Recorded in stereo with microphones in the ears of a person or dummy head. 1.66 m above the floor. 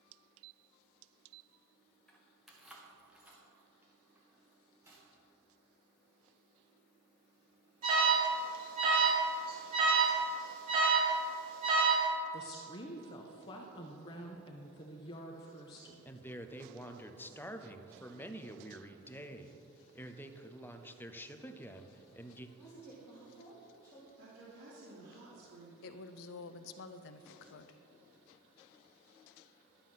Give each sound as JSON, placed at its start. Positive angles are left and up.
{"t": 2.1, "sound": "keys jangling", "side_deg": 5, "distance_m": 1.2}
{"t": 7.8, "sound": "an alarm", "side_deg": -45, "distance_m": 2.5}
{"t": 12.3, "sound": "a woman speaking", "side_deg": 25, "distance_m": 0.7}
{"t": 16.1, "sound": "a woman speaking", "side_deg": 10, "distance_m": 0.6}
{"t": 22.6, "sound": "a woman speaking", "side_deg": 15, "distance_m": 2.5}
{"t": 24.2, "sound": "a woman speaking", "side_deg": -80, "distance_m": 3.0}
{"t": 25.8, "sound": "a woman speaking", "side_deg": 70, "distance_m": 0.6}